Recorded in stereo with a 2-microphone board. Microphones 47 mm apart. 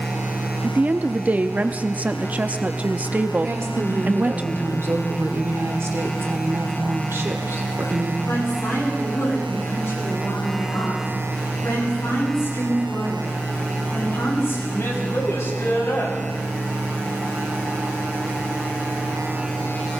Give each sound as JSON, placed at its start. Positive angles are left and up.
{"t": 0.6, "sound": "a woman speaking", "side_deg": -35, "distance_m": 0.6}
{"t": 3.4, "sound": "a woman speaking", "side_deg": -65, "distance_m": 1.9}
{"t": 8.2, "sound": "a woman speaking", "side_deg": 65, "distance_m": 6.5}
{"t": 14.7, "sound": "a woman speaking", "side_deg": 80, "distance_m": 3.5}